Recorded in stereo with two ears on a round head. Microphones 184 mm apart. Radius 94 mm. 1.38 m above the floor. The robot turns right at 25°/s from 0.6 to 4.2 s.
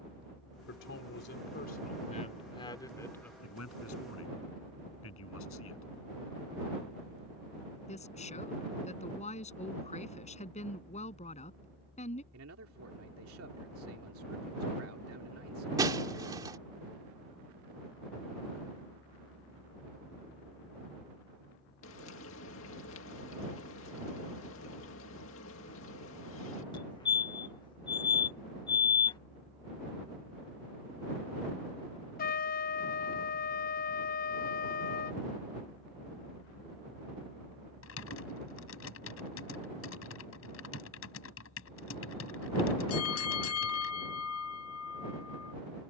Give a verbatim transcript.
Her tone was impersonal, and added that I went this morning, and you must see it. This showed that the wise old crayfish had been well brought up, and knew. In another fortnight, they shoved her, the same unscrupulous crowd, down to nine cents.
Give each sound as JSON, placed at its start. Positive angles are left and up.
{"t": 0.7, "sound": "a man speaking", "azimuth_deg": 105}
{"t": 3.4, "sound": "a man speaking", "side_deg": 80}
{"t": 7.9, "sound": "a woman speaking", "side_deg": 35}
{"t": 12.3, "sound": "a man speaking", "side_deg": -70}
{"t": 15.8, "sound": "breaking glass", "side_deg": -20}
{"t": 21.8, "sound": "frying", "side_deg": 65}
{"t": 26.7, "sound": "a fire alarm", "side_deg": 20}
{"t": 32.2, "sound": "a trumpet", "side_deg": 45}
{"t": 37.8, "sound": "typing on a keyboard", "side_deg": 80}
{"t": 42.9, "sound": "a bell", "side_deg": 85}